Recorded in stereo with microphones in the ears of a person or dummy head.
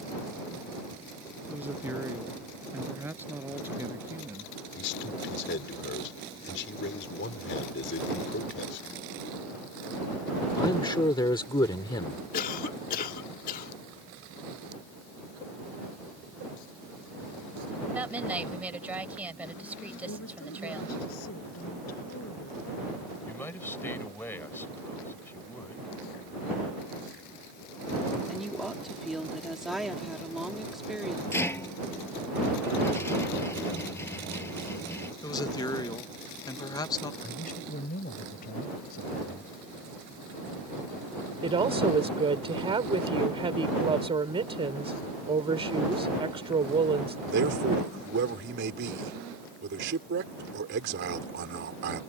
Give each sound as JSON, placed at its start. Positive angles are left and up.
{"t": 1.5, "sound": "a woman speaking", "side_deg": -10}
{"t": 4.8, "sound": "a man speaking", "side_deg": 65}
{"t": 10.6, "sound": "a man speaking", "side_deg": 25}
{"t": 12.3, "sound": "a cough", "side_deg": 50}
{"t": 17.9, "sound": "a woman speaking", "side_deg": -10}
{"t": 20.0, "sound": "a woman speaking", "side_deg": 85}
{"t": 23.2, "sound": "a man speaking", "side_deg": 10}
{"t": 28.3, "sound": "a woman speaking", "side_deg": 0}
{"t": 31.3, "sound": "a rattle", "side_deg": 15}
{"t": 35.2, "sound": "a woman speaking", "side_deg": 20}
{"t": 37.2, "sound": "a man speaking", "side_deg": 50}
{"t": 41.4, "sound": "a woman speaking", "side_deg": -25}
{"t": 47.2, "sound": "a man speaking", "side_deg": -55}